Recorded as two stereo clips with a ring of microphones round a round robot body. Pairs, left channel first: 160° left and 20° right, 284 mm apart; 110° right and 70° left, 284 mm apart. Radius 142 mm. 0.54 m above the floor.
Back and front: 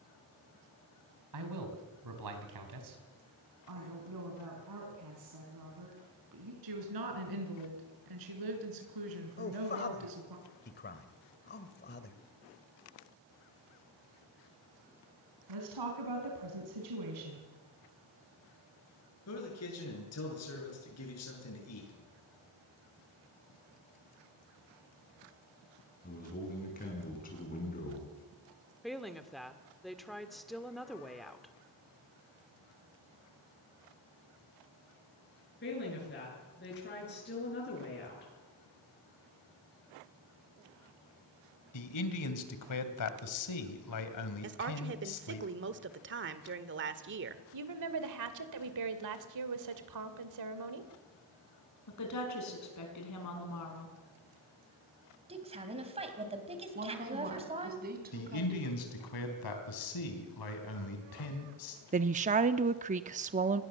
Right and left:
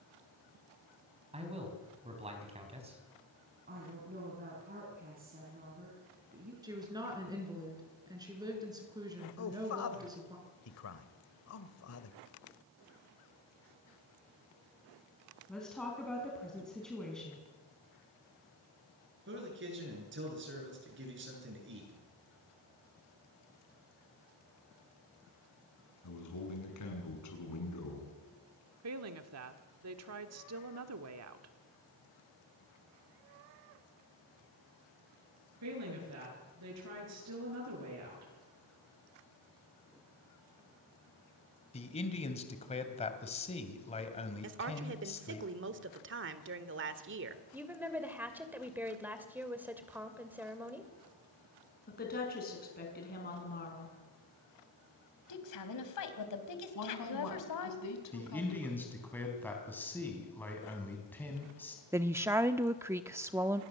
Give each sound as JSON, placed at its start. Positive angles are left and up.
{"t": 1.3, "sound": "a man speaking", "azimuth_deg": 0, "distance_m": 5.0}
{"t": 3.7, "sound": "a woman speaking", "azimuth_deg": 5, "distance_m": 5.0}
{"t": 6.6, "sound": "a woman speaking", "azimuth_deg": -10, "distance_m": 6.0}
{"t": 9.4, "sound": "a man speaking", "azimuth_deg": -150, "distance_m": 2.0}
{"t": 15.5, "sound": "a woman speaking", "azimuth_deg": -25, "distance_m": 4.0}
{"t": 19.3, "sound": "a man speaking", "azimuth_deg": 120, "distance_m": 8.0}
{"t": 26.0, "sound": "a man speaking", "azimuth_deg": -140, "distance_m": 7.0}
{"t": 28.8, "sound": "a woman speaking", "azimuth_deg": 70, "distance_m": 1.7}
{"t": 35.6, "sound": "a woman speaking", "azimuth_deg": 105, "distance_m": 9.0}
{"t": 41.7, "sound": "a man speaking", "azimuth_deg": 180, "distance_m": 3.0}
{"t": 44.4, "sound": "a woman speaking", "azimuth_deg": 25, "distance_m": 1.7}
{"t": 47.5, "sound": "a woman speaking", "azimuth_deg": -15, "distance_m": 2.5}
{"t": 51.9, "sound": "a woman speaking", "azimuth_deg": -170, "distance_m": 6.0}
{"t": 55.3, "sound": "a woman speaking", "azimuth_deg": -90, "distance_m": 3.5}
{"t": 56.8, "sound": "a woman speaking", "azimuth_deg": -80, "distance_m": 4.5}
{"t": 58.1, "sound": "a man speaking", "azimuth_deg": 165, "distance_m": 3.5}
{"t": 61.9, "sound": "a woman speaking", "azimuth_deg": -5, "distance_m": 0.7}